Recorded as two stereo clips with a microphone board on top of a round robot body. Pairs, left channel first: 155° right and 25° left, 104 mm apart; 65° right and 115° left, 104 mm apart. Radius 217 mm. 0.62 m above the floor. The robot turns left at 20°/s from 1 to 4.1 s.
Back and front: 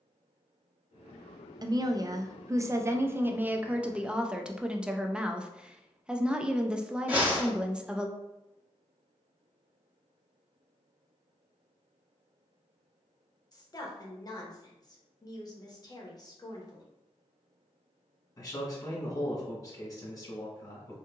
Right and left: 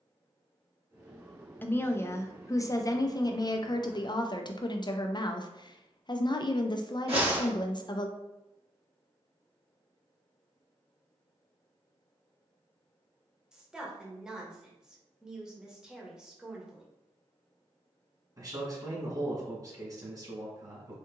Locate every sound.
1.6 s a woman speaking: 5° right, 0.6 m; by 8.1 s 55° right, 0.6 m
7.1 s a whoosh: 95° left, 2.0 m
13.5 s a woman speaking: 170° right, 1.2 m
18.4 s a man speaking: 150° left, 1.6 m